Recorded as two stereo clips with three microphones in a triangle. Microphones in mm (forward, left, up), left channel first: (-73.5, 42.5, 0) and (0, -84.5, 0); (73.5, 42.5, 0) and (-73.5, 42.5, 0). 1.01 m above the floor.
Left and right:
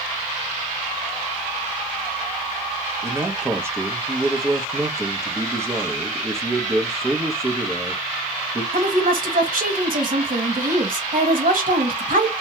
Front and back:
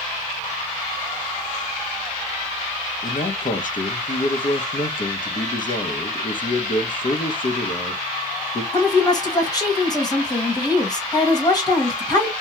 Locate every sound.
3.0 s a man speaking: 10° left, 0.7 m
8.7 s a woman speaking: 60° right, 1.2 m